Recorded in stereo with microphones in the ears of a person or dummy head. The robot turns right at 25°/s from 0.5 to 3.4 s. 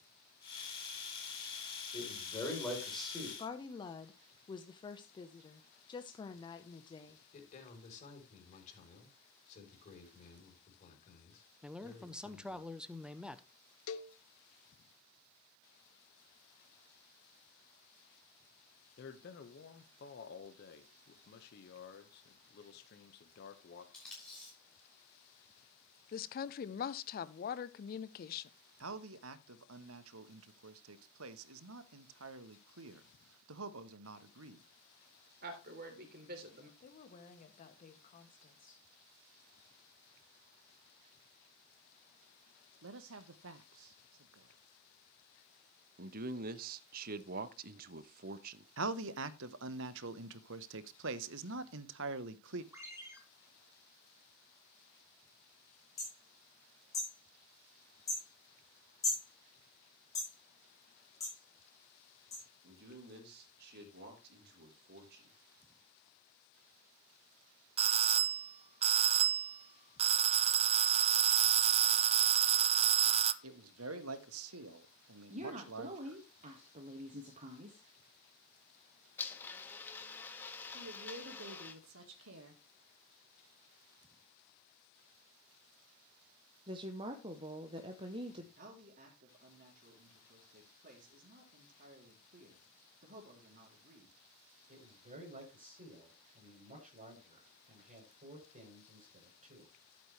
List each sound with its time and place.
1.9 s a man speaking: 150° left, 3.5 m; by 3.3 s 175° right, 3.5 m
3.4 s a woman speaking: 25° left (ahead or behind), 0.8 m
7.3 s a man speaking: 40° left (ahead or behind), 3.5 m
11.6 s a man speaking: 5° right (ahead or behind), 0.6 m
13.9 s a cowbell: 80° left, 0.8 m
19.0 s a man speaking: 55° left (ahead or behind), 1.2 m
23.9 s tape being pulled: 5° left (ahead or behind), 6.5 m
26.1 s a woman speaking: 45° left (ahead or behind), 0.6 m
28.8 s a man speaking: 80° right, 1.0 m
35.4 s a woman speaking: 55° right (ahead or behind), 3 m
36.8 s a woman speaking: 45° left (ahead or behind), 2.0 m
42.8 s a man speaking: 75° right (ahead or behind), 0.8 m
46.0 s a man speaking: 50° right (ahead or behind), 0.8 m
48.8 s a man speaking: 70° right (ahead or behind), 0.9 m
52.7 s a ringtone: 10° right (ahead or behind), 4 m
56.0 s hammering: 20° left (ahead or behind), 4.5 m
62.6 s a man speaking: 60° right (ahead or behind), 4 m
67.8 s a doorbell: 25° right (ahead or behind), 0.6 m
73.4 s a man speaking: 85° right, 1.3 m
75.3 s a woman speaking: 35° right (ahead or behind), 1.6 m
79.2 s a blender: 10° left (ahead or behind), 1.7 m
80.7 s a woman speaking: 70° right (ahead or behind), 1.6 m
86.7 s a woman speaking: 25° right (ahead or behind), 0.7 m
88.6 s a man speaking: 45° right (ahead or behind), 3 m
94.7 s a man speaking: 35° right (ahead or behind), 8 m